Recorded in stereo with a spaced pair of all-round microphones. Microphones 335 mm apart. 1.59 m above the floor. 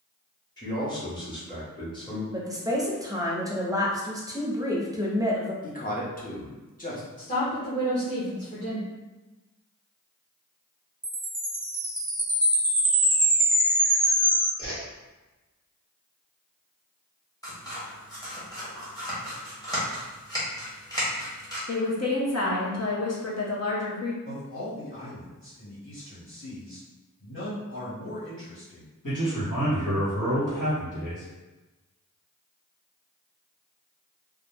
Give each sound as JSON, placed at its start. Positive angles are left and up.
{"t": 0.6, "sound": "a man speaking", "side_deg": 15, "distance_m": 0.8}
{"t": 2.3, "sound": "a woman speaking", "side_deg": -10, "distance_m": 0.6}
{"t": 5.6, "sound": "a man speaking", "side_deg": 25, "distance_m": 0.7}
{"t": 7.2, "sound": "a woman speaking", "side_deg": 35, "distance_m": 0.9}
{"t": 11.0, "sound": "a chime", "side_deg": -25, "distance_m": 0.6}
{"t": 14.6, "sound": "a whoosh", "side_deg": 45, "distance_m": 1.5}
{"t": 17.4, "sound": "scissors", "side_deg": 10, "distance_m": 1.0}
{"t": 21.7, "sound": "a woman speaking", "side_deg": 50, "distance_m": 0.7}
{"t": 24.2, "sound": "a man speaking", "side_deg": 40, "distance_m": 1.0}
{"t": 29.0, "sound": "a man speaking", "side_deg": 70, "distance_m": 1.5}